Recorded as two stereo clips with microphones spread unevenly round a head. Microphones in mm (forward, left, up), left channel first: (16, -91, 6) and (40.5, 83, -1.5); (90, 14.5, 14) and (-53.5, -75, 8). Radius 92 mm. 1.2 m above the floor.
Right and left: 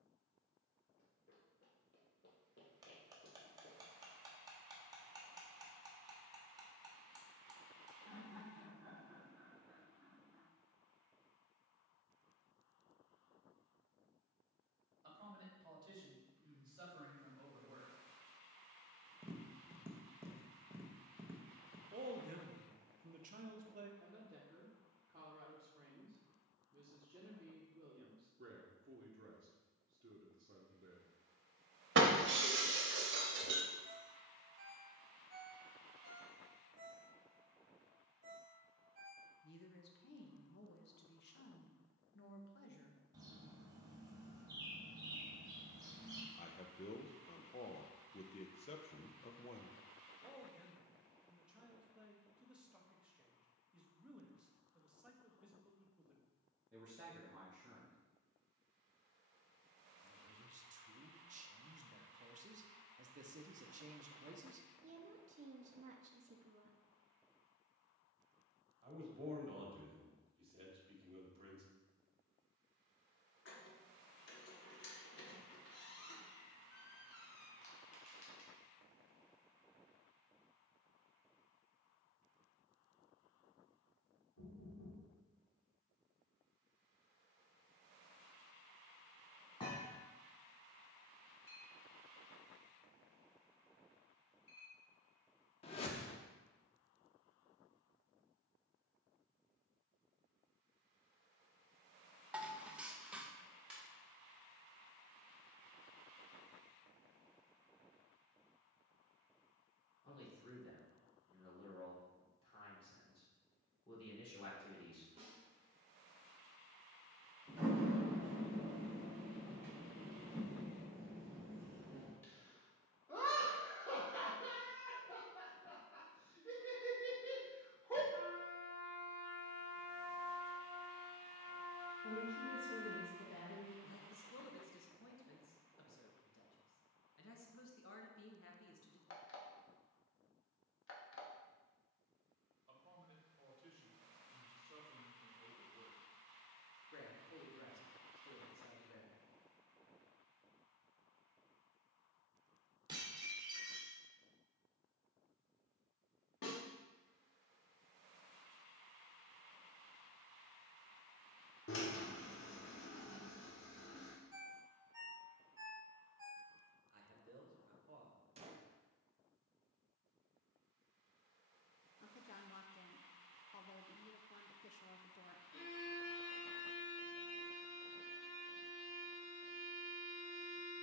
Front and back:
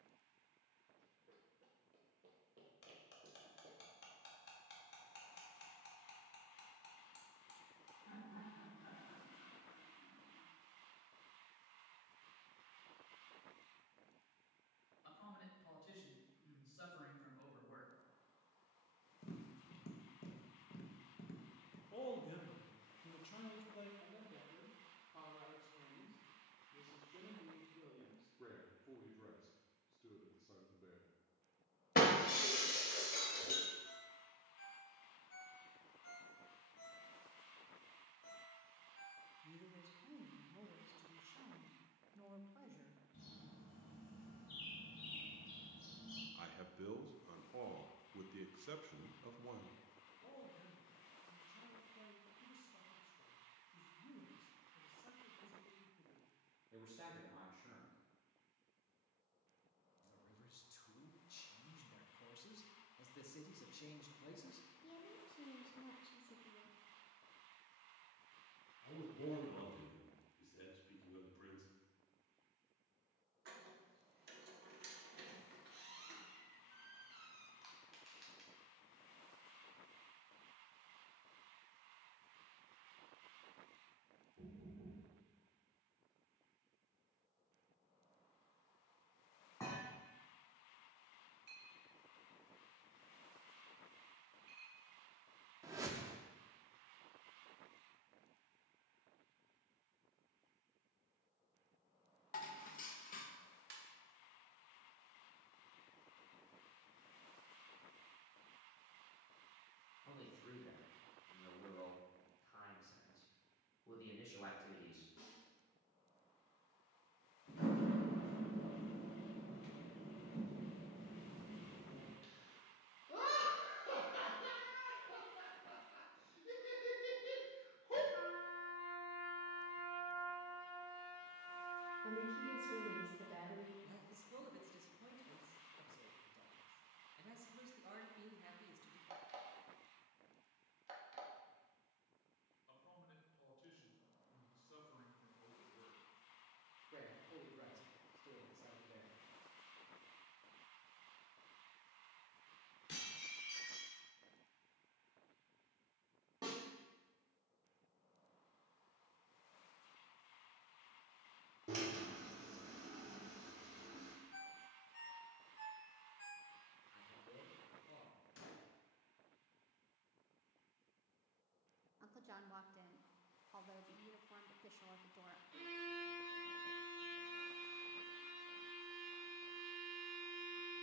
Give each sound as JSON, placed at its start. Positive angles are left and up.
{"t": 1.0, "sound": "running footsteps", "azimuth_deg": -110, "distance_m": 1.8}
{"t": 2.8, "sound": "cutlery clinking", "azimuth_deg": 10, "distance_m": 1.3}
{"t": 8.1, "sound": "laughter", "azimuth_deg": -5, "distance_m": 3.0}
{"t": 15.0, "sound": "a man speaking", "azimuth_deg": 15, "distance_m": 3.0}
{"t": 19.2, "sound": "tapping", "azimuth_deg": 5, "distance_m": 0.9}
{"t": 21.9, "sound": "a man speaking", "azimuth_deg": 80, "distance_m": 0.7}
{"t": 24.0, "sound": "a woman speaking", "azimuth_deg": 155, "distance_m": 1.1}
{"t": 28.4, "sound": "a man speaking", "azimuth_deg": 115, "distance_m": 0.8}
{"t": 31.9, "sound": "breaking glass", "azimuth_deg": 70, "distance_m": 1.0}
{"t": 33.8, "sound": "a ringtone", "azimuth_deg": 30, "distance_m": 2.0}
{"t": 39.4, "sound": "a woman speaking", "azimuth_deg": -75, "distance_m": 1.1}
{"t": 43.1, "sound": "a bird", "azimuth_deg": 20, "distance_m": 1.4}
{"t": 46.4, "sound": "a man speaking", "azimuth_deg": -155, "distance_m": 0.5}
{"t": 50.2, "sound": "a man speaking", "azimuth_deg": -5, "distance_m": 1.4}
{"t": 56.7, "sound": "a man speaking", "azimuth_deg": 150, "distance_m": 1.4}
{"t": 60.0, "sound": "a man speaking", "azimuth_deg": 50, "distance_m": 0.7}
{"t": 64.8, "sound": "a woman speaking", "azimuth_deg": 85, "distance_m": 0.6}
{"t": 68.8, "sound": "a man speaking", "azimuth_deg": 25, "distance_m": 2.0}
{"t": 73.5, "sound": "a squeak", "azimuth_deg": -125, "distance_m": 1.3}
{"t": 77.6, "sound": "crushing", "azimuth_deg": -55, "distance_m": 1.9}
{"t": 84.4, "sound": "knocking", "azimuth_deg": -115, "distance_m": 3.0}
{"t": 89.6, "sound": "a thud", "azimuth_deg": -40, "distance_m": 2.5}
{"t": 91.5, "sound": "a clink", "azimuth_deg": -130, "distance_m": 1.6}
{"t": 95.6, "sound": "a whoosh", "azimuth_deg": -85, "distance_m": 0.8}
{"t": 102.3, "sound": "dishes clattering", "azimuth_deg": 0, "distance_m": 0.6}
{"t": 103.7, "sound": "a ringtone", "azimuth_deg": 170, "distance_m": 1.5}
{"t": 110.0, "sound": "a man speaking", "azimuth_deg": -40, "distance_m": 3.0}
{"t": 115.2, "sound": "a snare drum", "azimuth_deg": 25, "distance_m": 1.8}
{"t": 117.5, "sound": "a door slam", "azimuth_deg": 5, "distance_m": 2.5}
{"t": 122.2, "sound": "laughter", "azimuth_deg": -20, "distance_m": 2.5}
{"t": 128.1, "sound": "a trumpet", "azimuth_deg": -135, "distance_m": 1.9}
{"t": 132.0, "sound": "a woman speaking", "azimuth_deg": -80, "distance_m": 1.5}
{"t": 133.8, "sound": "a man speaking", "azimuth_deg": -120, "distance_m": 1.1}
{"t": 139.1, "sound": "an alarm clock", "azimuth_deg": -95, "distance_m": 1.2}
{"t": 142.7, "sound": "a man speaking", "azimuth_deg": 25, "distance_m": 1.8}
{"t": 146.9, "sound": "a man speaking", "azimuth_deg": -100, "distance_m": 1.6}
{"t": 152.9, "sound": "dishes clattering", "azimuth_deg": 15, "distance_m": 2.0}
{"t": 156.4, "sound": "a snare drum", "azimuth_deg": -80, "distance_m": 1.7}
{"t": 161.7, "sound": "a drill", "azimuth_deg": -100, "distance_m": 1.5}
{"t": 164.3, "sound": "a ringtone", "azimuth_deg": 10, "distance_m": 1.4}
{"t": 166.9, "sound": "a man speaking", "azimuth_deg": 50, "distance_m": 1.2}
{"t": 168.4, "sound": "a gunshot", "azimuth_deg": 25, "distance_m": 0.7}
{"t": 172.0, "sound": "a woman speaking", "azimuth_deg": -85, "distance_m": 0.5}
{"t": 175.5, "sound": "a violin", "azimuth_deg": -105, "distance_m": 1.8}